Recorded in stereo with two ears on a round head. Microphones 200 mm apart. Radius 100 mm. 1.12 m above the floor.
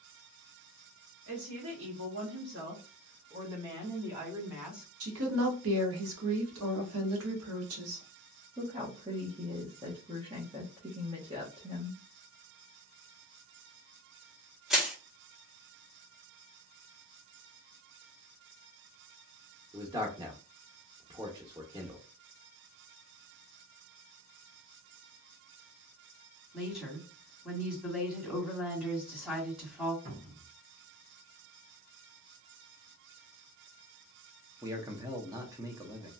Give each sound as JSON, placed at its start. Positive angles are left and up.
{"t": 1.3, "sound": "a woman speaking", "side_deg": -75, "distance_m": 1.3}
{"t": 5.0, "sound": "a woman speaking", "side_deg": -70, "distance_m": 1.0}
{"t": 8.6, "sound": "a woman speaking", "side_deg": -20, "distance_m": 0.9}
{"t": 14.7, "sound": "crushing", "side_deg": 0, "distance_m": 1.2}
{"t": 19.7, "sound": "a man speaking", "side_deg": -20, "distance_m": 0.6}
{"t": 26.5, "sound": "a woman speaking", "side_deg": -5, "distance_m": 1.7}
{"t": 30.1, "sound": "a cupboard door", "side_deg": -45, "distance_m": 1.3}
{"t": 34.6, "sound": "a man speaking", "side_deg": -15, "distance_m": 0.6}